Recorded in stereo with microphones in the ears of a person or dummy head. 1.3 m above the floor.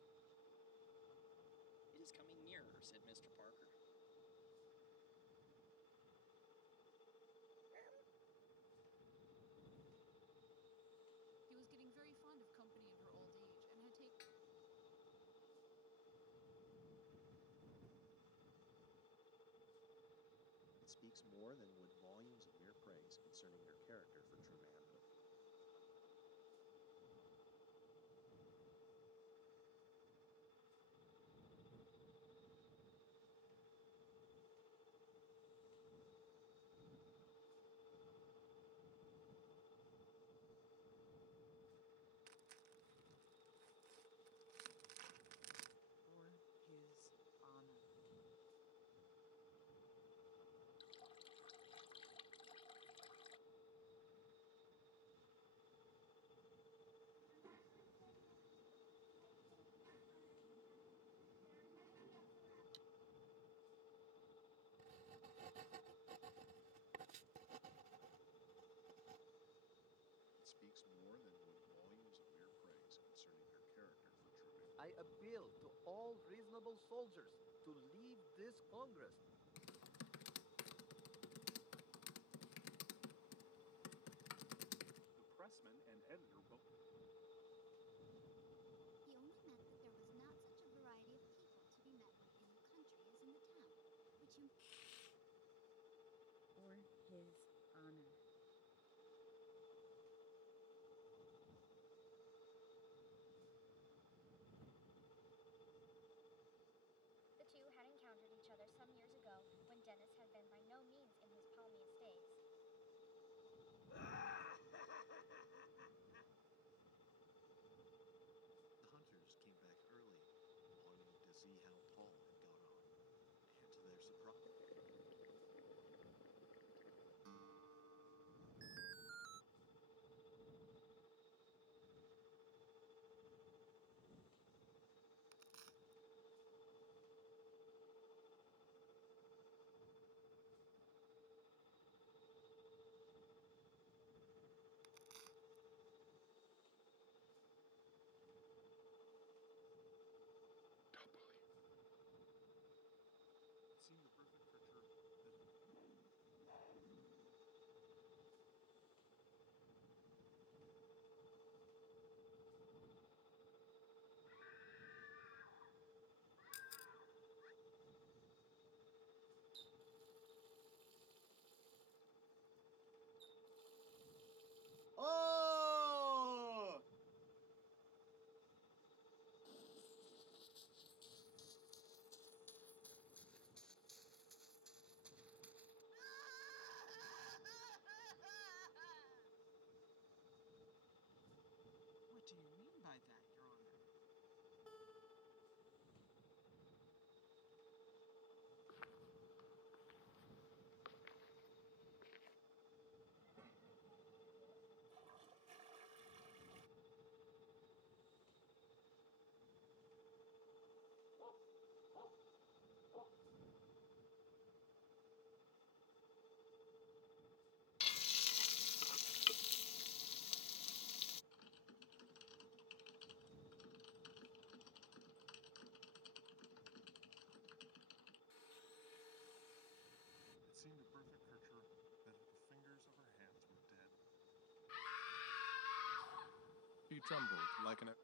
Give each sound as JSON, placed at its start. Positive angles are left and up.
{"t": 1.9, "sound": "a man speaking", "side_deg": 40}
{"t": 7.7, "sound": "a dog barking", "side_deg": -40}
{"t": 11.5, "sound": "a woman speaking", "side_deg": -60}
{"t": 14.2, "sound": "a snare drum", "side_deg": 70}
{"t": 20.8, "sound": "a man speaking", "side_deg": 20}
{"t": 42.3, "sound": "tearing paper", "side_deg": -40}
{"t": 46.1, "sound": "a woman speaking", "side_deg": 75}
{"t": 50.8, "sound": "a running tap", "side_deg": 25}
{"t": 57.2, "sound": "a child speaking", "side_deg": -10}
{"t": 62.7, "sound": "cutlery clinking", "side_deg": -60}
{"t": 64.8, "sound": "writing", "side_deg": -45}
{"t": 70.4, "sound": "a man speaking", "side_deg": 65}
{"t": 74.8, "sound": "a man speaking", "side_deg": 0}
{"t": 79.6, "sound": "typing on a keyboard", "side_deg": 80}
{"t": 85.2, "sound": "a man speaking", "side_deg": -10}
{"t": 89.1, "sound": "a woman speaking", "side_deg": -75}
{"t": 94.6, "sound": "a hiss", "side_deg": 80}
{"t": 96.6, "sound": "a woman speaking", "side_deg": 15}
{"t": 107.4, "sound": "a woman speaking", "side_deg": 0}
{"t": 113.9, "sound": "laughter", "side_deg": 50}
{"t": 118.8, "sound": "a man speaking", "side_deg": 75}
{"t": 124.4, "sound": "boiling", "side_deg": 80}
{"t": 127.2, "sound": "a guitar", "side_deg": -60}
{"t": 128.6, "sound": "an alarm", "side_deg": -70}
{"t": 135.3, "sound": "a crack", "side_deg": -55}
{"t": 144.8, "sound": "a crack", "side_deg": -50}
{"t": 150.9, "sound": "whispering", "side_deg": 10}
{"t": 153.7, "sound": "a man speaking", "side_deg": 55}
{"t": 155.6, "sound": "a whoosh", "side_deg": 45}
{"t": 164.3, "sound": "a scream", "side_deg": 60}
{"t": 166.5, "sound": "a camera shutter", "side_deg": 60}
{"t": 169.5, "sound": "a running tap", "side_deg": -35}
{"t": 175.0, "sound": "a shout", "side_deg": -20}
{"t": 179.4, "sound": "running footsteps", "side_deg": 35}
{"t": 185.9, "sound": "crying", "side_deg": -60}
{"t": 192.1, "sound": "a woman speaking", "side_deg": 75}
{"t": 194.7, "sound": "a guitar", "side_deg": 0}
{"t": 198.7, "sound": "footsteps", "side_deg": 75}
{"t": 203.2, "sound": "a child speaking", "side_deg": -10}
{"t": 204.9, "sound": "a toilet flushing", "side_deg": -25}
{"t": 211.2, "sound": "a dog barking", "side_deg": 25}
{"t": 217.8, "sound": "frying", "side_deg": 25}
{"t": 221.3, "sound": "typing on a keyboard", "side_deg": 75}
{"t": 228.3, "sound": "a blender", "side_deg": 80}
{"t": 230.5, "sound": "a man speaking", "side_deg": -45}
{"t": 234.7, "sound": "a scream", "side_deg": 75}
{"t": 236.9, "sound": "a man speaking", "side_deg": 80}